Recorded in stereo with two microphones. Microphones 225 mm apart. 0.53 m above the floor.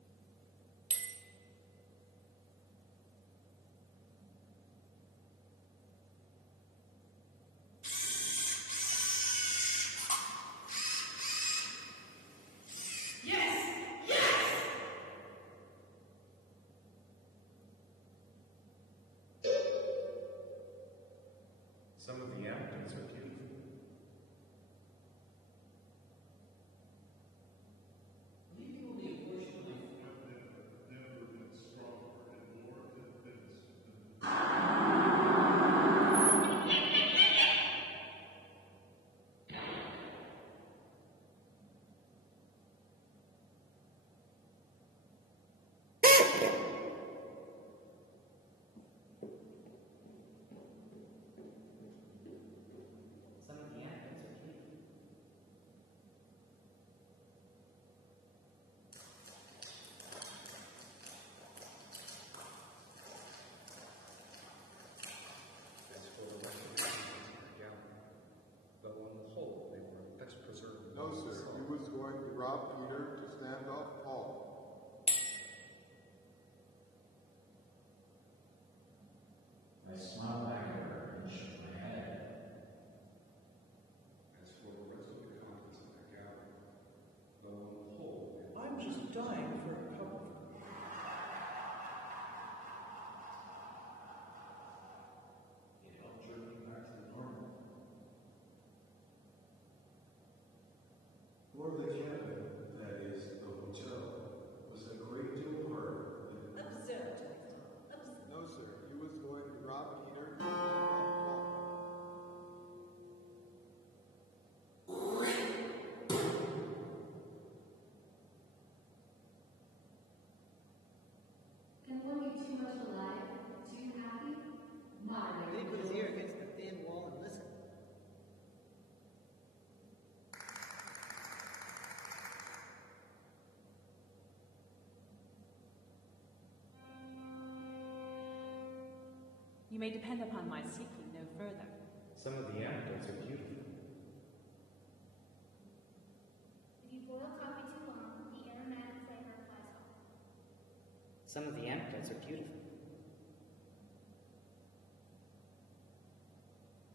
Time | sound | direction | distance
0.9 | a bell | 75° right (ahead or behind) | 0.7 m
7.8 | a camera shutter | 35° left (ahead or behind) | 1.5 m
13.2 | a shout | 70° left (ahead or behind) | 2 m
19.4 | a cowbell | 85° right | 6.5 m
22.0 | a man speaking | 60° right (ahead or behind) | 3 m
28.5 | a man speaking | 65° left (ahead or behind) | 3 m
30.0 | a man speaking | 50° right (ahead or behind) | 2.5 m
34.2 | a siren | 55° right (ahead or behind) | 4.5 m
36.4 | laughter | 55° left (ahead or behind) | 1.6 m
39.5 | a gunshot | 50° right (ahead or behind) | 4 m
46.0 | a drill | 40° right (ahead or behind) | 1.0 m
48.8 | running footsteps | 25° left (ahead or behind) | 1.4 m
53.4 | a man speaking | 25° right (ahead or behind) | 2.5 m
58.9 | frying | 45° right (ahead or behind) | 4 m
65.9 | a man speaking | 65° right (ahead or behind) | 1.9 m
70.9 | a man speaking | 20° left (ahead or behind) | 1.5 m
75.1 | a bell | 25° left (ahead or behind) | 1.2 m
79.8 | a man speaking | 75° right (ahead or behind) | 4.5 m
84.3 | a man speaking | 45° right (ahead or behind) | 4 m
88.5 | a woman speaking | 40° right (ahead or behind) | 2.5 m
90.5 | laughter | 40° right (ahead or behind) | 3 m
95.8 | a man speaking | 35° left (ahead or behind) | 5.5 m
101.5 | a man speaking | 20° right (ahead or behind) | 5 m
106.6 | a woman speaking | 40° left (ahead or behind) | 2.5 m
108.3 | a man speaking | 30° left (ahead or behind) | 1.3 m
110.4 | a guitar | 70° left (ahead or behind) | 4 m
114.9 | throat clearing | 20° left (ahead or behind) | 4 m
121.8 | a woman speaking | 40° right (ahead or behind) | 6.5 m
125.5 | a man speaking | 50° left (ahead or behind) | 1.2 m
130.3 | a rattle | 20° left (ahead or behind) | 1.9 m
136.7 | a violin | 15° right (ahead or behind) | 3.5 m
139.7 | a woman speaking | 5° left (ahead or behind) | 1.0 m
142.2 | a man speaking | 50° left (ahead or behind) | 1.3 m
146.8 | a woman speaking | 35° left (ahead or behind) | 2.5 m
151.3 | a man speaking | 35° left (ahead or behind) | 1.3 m